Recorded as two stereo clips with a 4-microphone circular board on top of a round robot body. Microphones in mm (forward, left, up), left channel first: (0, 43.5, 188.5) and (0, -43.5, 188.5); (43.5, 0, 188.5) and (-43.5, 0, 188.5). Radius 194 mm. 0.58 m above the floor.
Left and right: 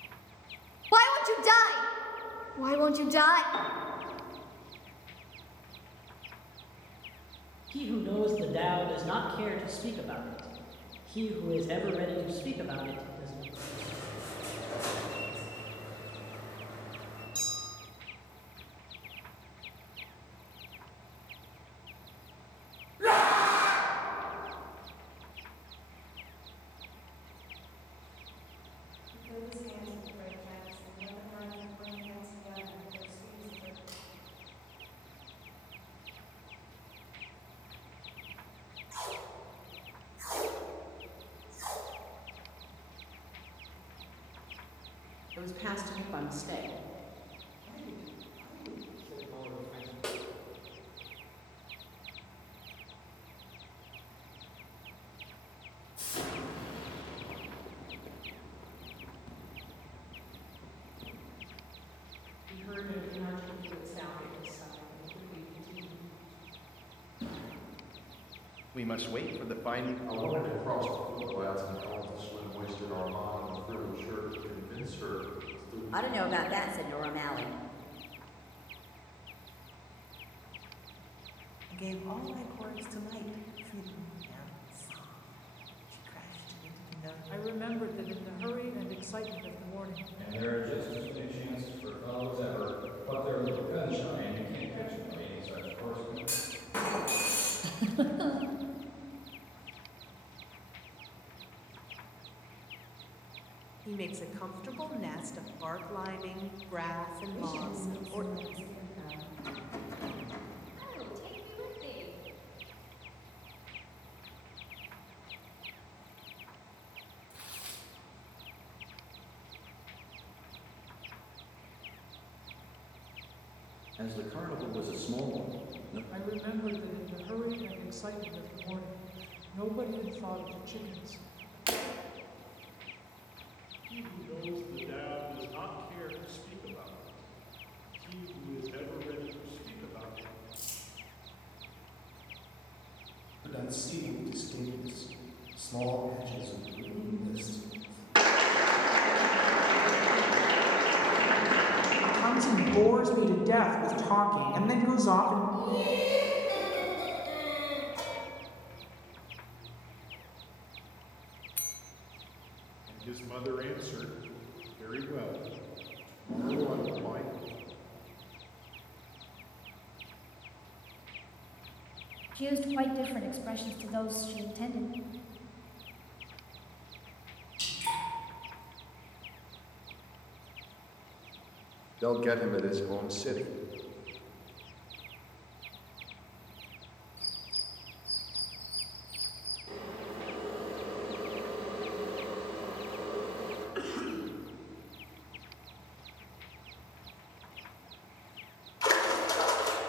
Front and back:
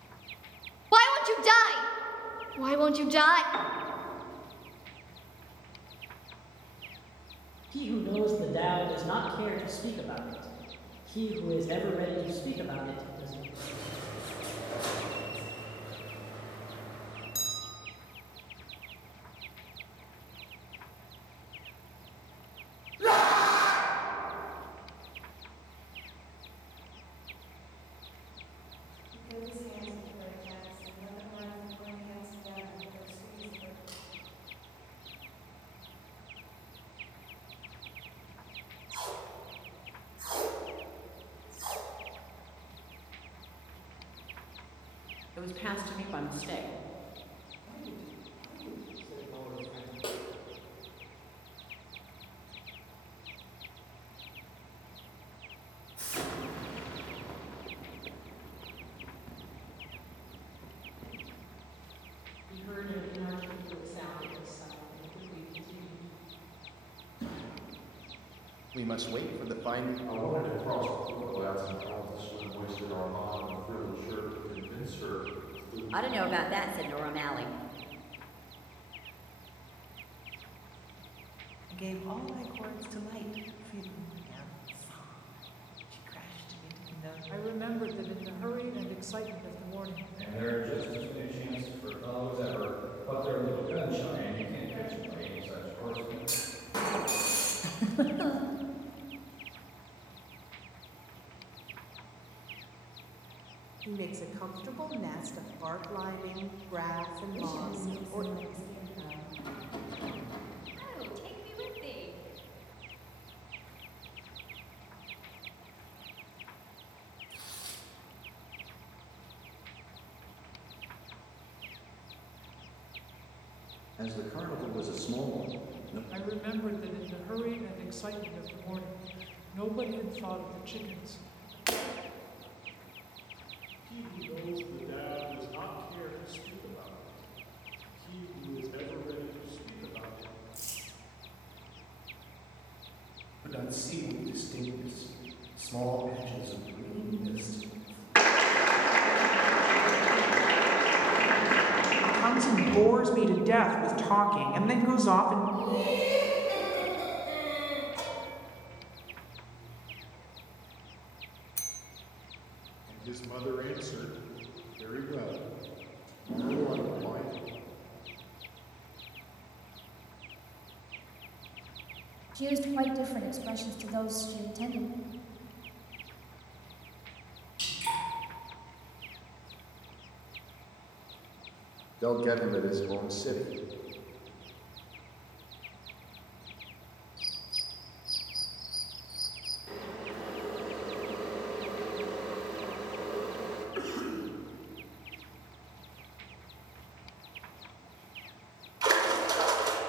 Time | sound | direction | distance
0.9 | a shout | 70° left | 0.6 m
3.5 | a piano | 80° left | 1.0 m
7.7 | a man speaking | 15° right | 1.1 m
13.5 | a squeak | 30° left | 1.7 m
17.4 | a bell | 90° left | 1.9 m
23.0 | a scream | 30° right | 1.8 m
29.1 | a woman speaking | 25° left | 2.5 m
33.9 | a camera shutter | 40° right | 1.1 m
38.9 | tape being pulled | 155° right | 1.1 m
45.4 | a woman speaking | 65° right | 1.2 m
47.7 | a man speaking | 15° right | 2 m
50.0 | a snare drum | 5° left | 0.8 m
56.0 | an explosion | 75° left | 0.7 m
62.5 | a woman speaking | 40° right | 2.5 m
67.2 | a thud | 50° right | 2.5 m
68.7 | a man speaking | 160° left | 0.8 m
70.1 | a man speaking | straight ahead | 2.5 m
75.9 | a woman speaking | 120° left | 0.9 m
81.7 | a woman speaking | 60° left | 1.0 m
87.3 | a woman speaking | 145° left | 0.8 m
90.2 | a man speaking | 55° left | 3 m
96.3 | a clunk | 25° left | 1.6 m
97.6 | a giggle | 60° right | 0.6 m
103.8 | a woman speaking | 175° left | 0.9 m
107.3 | a woman speaking | 45° right | 2 m
109.4 | a rattle | 30° left | 0.7 m
110.8 | a woman speaking | 80° right | 1.4 m
117.3 | tearing paper | 15° right | 1.3 m
124.0 | a man speaking | 35° right | 1.1 m
126.1 | a woman speaking | 80° right | 1.0 m
131.7 | breaking glass | 85° right | 1.0 m
133.9 | a man speaking | 15° left | 1.5 m
140.5 | crumpling | 60° left | 1.1 m
143.4 | a man speaking | 70° left | 1.9 m
148.2 | a clap | 70° right | 1.2 m
152.0 | a woman speaking | 75° left | 1.0 m
155.5 | laughter | 45° left | 1.3 m
157.9 | a bell | 45° left | 1.6 m
161.6 | a bell | 35° left | 0.8 m
162.9 | a man speaking | 20° right | 1.4 m
166.3 | a drawer | 45° left | 2.5 m
172.3 | a woman speaking | 160° left | 0.9 m
177.6 | dripping | 35° left | 3 m
182.0 | a man speaking | 10° right | 0.9 m
187.2 | a bird | 25° left | 0.7 m
189.7 | boiling | 95° right | 0.8 m
193.8 | a cough | 10° right | 1.5 m
198.8 | a splash | 135° left | 0.5 m